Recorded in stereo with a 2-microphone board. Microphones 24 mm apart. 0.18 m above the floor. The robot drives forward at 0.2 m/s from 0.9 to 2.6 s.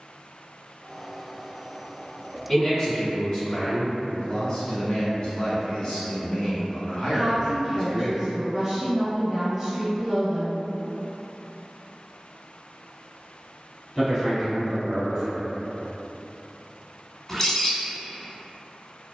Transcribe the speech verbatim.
It actually would, man. Loss to the man whose life is in the main on a hierarchy Taxi is grim. carriages were rushing up and down the street below them. Okay, fine. Thank you for the order.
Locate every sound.
2.5 s a man speaking: 15° left (ahead or behind), 1.4 m
4.2 s a man speaking: 30° left (ahead or behind), 1.1 m
7.1 s a woman speaking: 15° right (ahead or behind), 1.3 m
13.9 s a man speaking: 5° left (ahead or behind), 1.0 m
17.3 s a bird: 15° left (ahead or behind), 0.7 m